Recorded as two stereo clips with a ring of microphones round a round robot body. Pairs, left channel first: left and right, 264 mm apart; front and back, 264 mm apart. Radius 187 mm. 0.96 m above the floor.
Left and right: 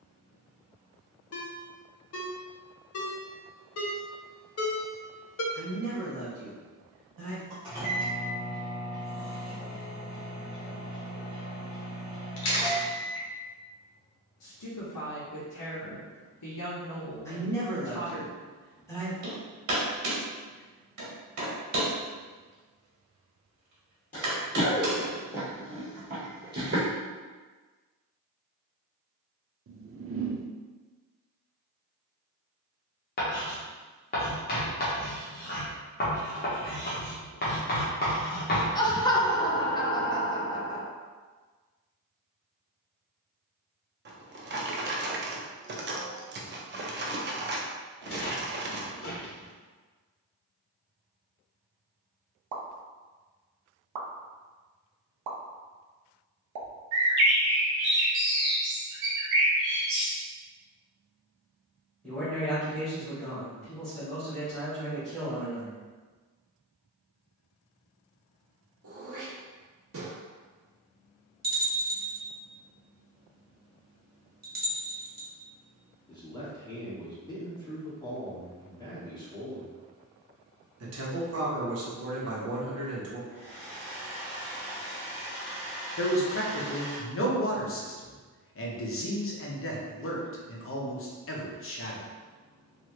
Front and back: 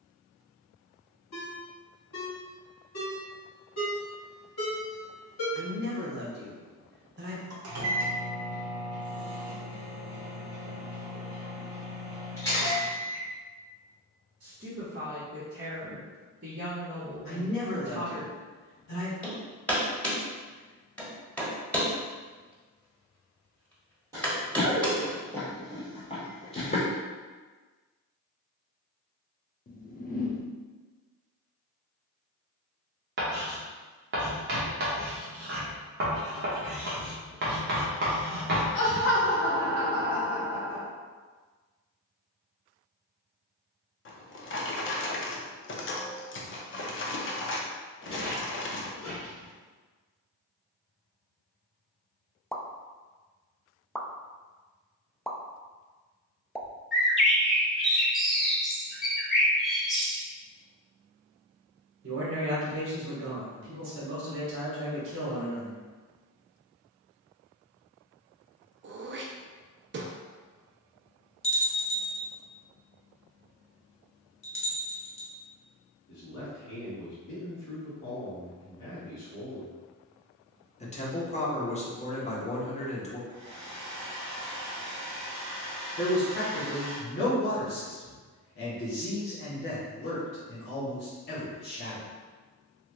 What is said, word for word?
I never loved you, but I Stupefied with terror, the young I nobleman never loved you, tottered. but I The ordinary occupations were gone, and people spent most of their time trying to kill one another. His left hand was bitten through the palm and badly swollen. The temple proper was supported by one hundred twenty. There was practically no water system, and disease and death lurked in almost every shadow.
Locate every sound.
1.3 s a ringtone: 55° left, 0.7 m
5.5 s a man speaking: 135° right, 0.9 m
7.6 s a microwave: 165° right, 1.0 m
12.4 s a camera shutter: 80° left, 0.8 m
14.4 s a woman speaking: 120° left, 0.5 m
17.2 s a man speaking: 10° left, 1.8 m
19.2 s hammering: 85° right, 1.4 m
24.1 s running footsteps: 115° left, 1.1 m; by 26.9 s 60° right, 1.4 m
29.7 s a whoosh: 60° right, 0.6 m
33.2 s writing: 140° left, 0.5 m
38.8 s laughter: 15° left, 0.9 m
44.0 s a drawer: 40° right, 0.6 m
48.0 s a rattle: 55° left, 1.2 m
52.5 s a pop: 90° right, 0.6 m
56.9 s a bird: 90° right, 1.4 m
62.0 s a man speaking: straight behind, 1.2 m
68.8 s throat clearing: 135° right, 0.5 m
71.4 s a bell: 40° right, 1.0 m
76.1 s a man speaking: 15° left, 1.8 m
80.8 s a man speaking: 65° right, 1.0 m
83.3 s a hair dryer: 155° left, 0.7 m
86.0 s a man speaking: 55° left, 0.8 m